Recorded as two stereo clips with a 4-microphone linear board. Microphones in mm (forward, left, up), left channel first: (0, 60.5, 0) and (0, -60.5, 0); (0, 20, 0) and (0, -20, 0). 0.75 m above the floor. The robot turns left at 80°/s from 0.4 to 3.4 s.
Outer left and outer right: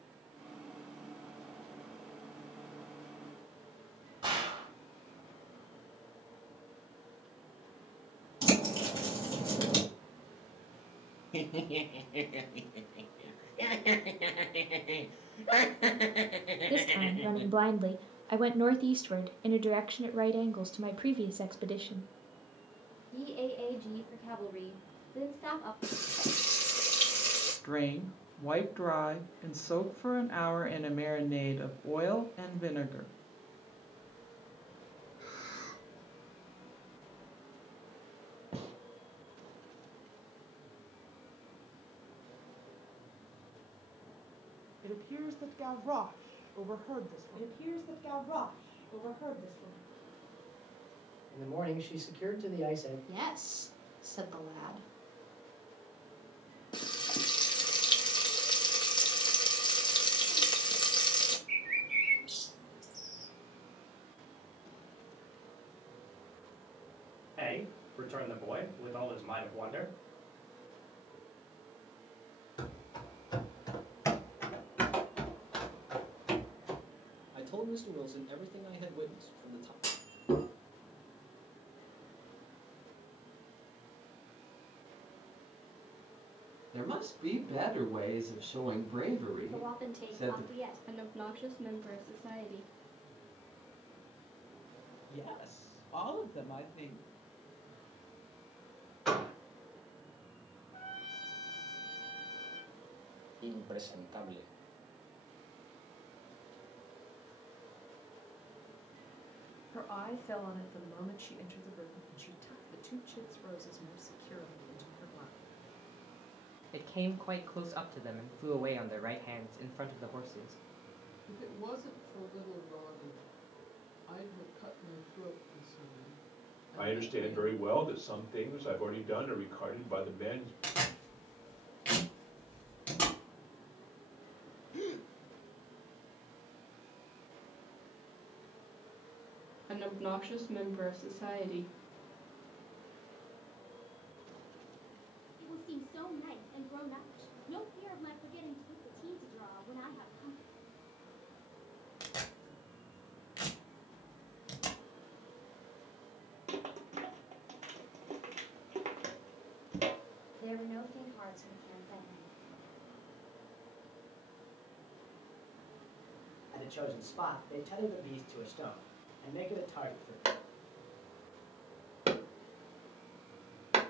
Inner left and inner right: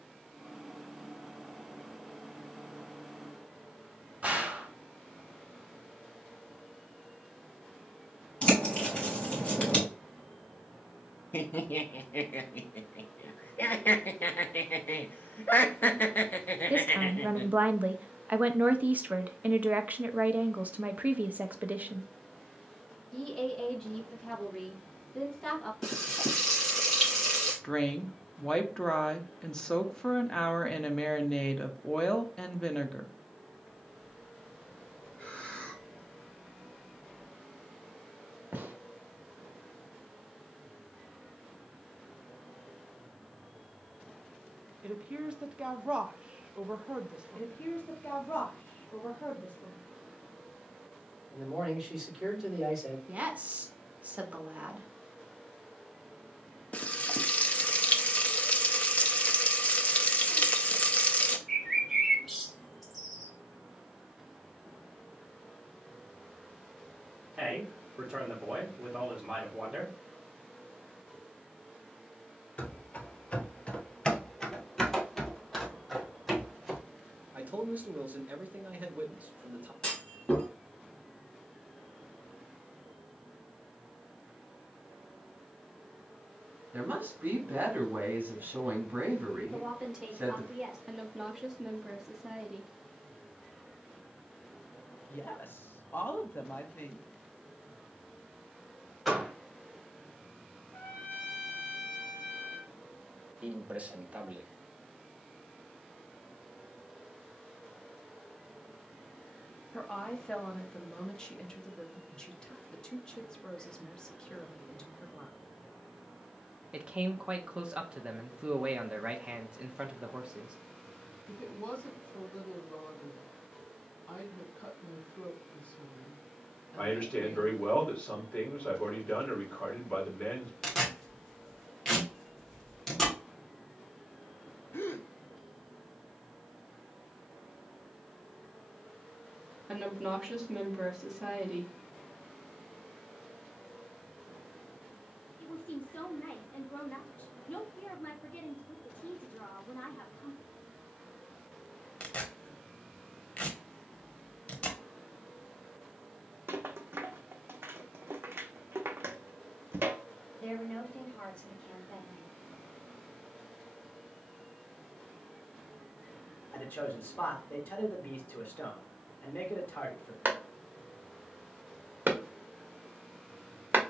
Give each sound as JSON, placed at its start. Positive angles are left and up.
{"t": 4.2, "sound": "a gunshot", "side_deg": -40, "distance_m": 1.4}
{"t": 8.4, "sound": "a bird", "side_deg": 30, "distance_m": 3.0}
{"t": 11.3, "sound": "laughter", "side_deg": 55, "distance_m": 0.7}
{"t": 16.7, "sound": "a woman speaking", "side_deg": -45, "distance_m": 0.6}
{"t": 23.1, "sound": "a woman speaking", "side_deg": 20, "distance_m": 1.3}
{"t": 25.8, "sound": "frying", "side_deg": 15, "distance_m": 1.9}
{"t": 27.6, "sound": "a woman speaking", "side_deg": 20, "distance_m": 0.6}
{"t": 33.7, "sound": "breathing", "side_deg": 35, "distance_m": 3.0}
{"t": 38.5, "sound": "a gunshot", "side_deg": -55, "distance_m": 1.0}
{"t": 44.8, "sound": "a woman speaking", "side_deg": -25, "distance_m": 0.6}
{"t": 47.4, "sound": "a woman speaking", "side_deg": 35, "distance_m": 1.3}
{"t": 51.3, "sound": "a man speaking", "side_deg": -5, "distance_m": 2.5}
{"t": 53.1, "sound": "a woman speaking", "side_deg": -40, "distance_m": 1.0}
{"t": 56.7, "sound": "frying", "side_deg": 40, "distance_m": 0.6}
{"t": 61.5, "sound": "a bird", "side_deg": 0, "distance_m": 1.4}
{"t": 67.4, "sound": "a man speaking", "side_deg": -15, "distance_m": 1.6}
{"t": 72.6, "sound": "running footsteps", "side_deg": 40, "distance_m": 1.0}
{"t": 77.3, "sound": "a man speaking", "side_deg": -45, "distance_m": 0.9}
{"t": 79.8, "sound": "a clunk", "side_deg": 25, "distance_m": 2.0}
{"t": 86.7, "sound": "a woman speaking", "side_deg": -50, "distance_m": 1.5}
{"t": 89.5, "sound": "a woman speaking", "side_deg": -10, "distance_m": 2.0}
{"t": 90.9, "sound": "a woman speaking", "side_deg": -10, "distance_m": 0.5}
{"t": 95.1, "sound": "a woman speaking", "side_deg": 60, "distance_m": 0.8}
{"t": 99.0, "sound": "a door slam", "side_deg": 5, "distance_m": 1.7}
{"t": 100.7, "sound": "a trumpet", "side_deg": 50, "distance_m": 1.9}
{"t": 103.4, "sound": "a man speaking", "side_deg": -35, "distance_m": 0.9}
{"t": 109.7, "sound": "a woman speaking", "side_deg": 20, "distance_m": 0.9}
{"t": 116.7, "sound": "a man speaking", "side_deg": -25, "distance_m": 0.6}
{"t": 121.3, "sound": "a woman speaking", "side_deg": 35, "distance_m": 3.0}
{"t": 126.8, "sound": "a man speaking", "side_deg": 30, "distance_m": 2.0}
{"t": 130.6, "sound": "tearing paper", "side_deg": 10, "distance_m": 1.9}
{"t": 134.7, "sound": "a gasp", "side_deg": 75, "distance_m": 0.5}
{"t": 139.7, "sound": "a woman speaking", "side_deg": -5, "distance_m": 1.4}
{"t": 145.4, "sound": "a woman speaking", "side_deg": 40, "distance_m": 1.3}
{"t": 152.0, "sound": "tearing paper", "side_deg": 35, "distance_m": 1.0}
{"t": 156.5, "sound": "a rattle", "side_deg": -75, "distance_m": 0.6}
{"t": 160.3, "sound": "a woman speaking", "side_deg": 30, "distance_m": 1.9}
{"t": 166.5, "sound": "a man speaking", "side_deg": 55, "distance_m": 1.5}
{"t": 170.2, "sound": "a clap", "side_deg": -60, "distance_m": 1.0}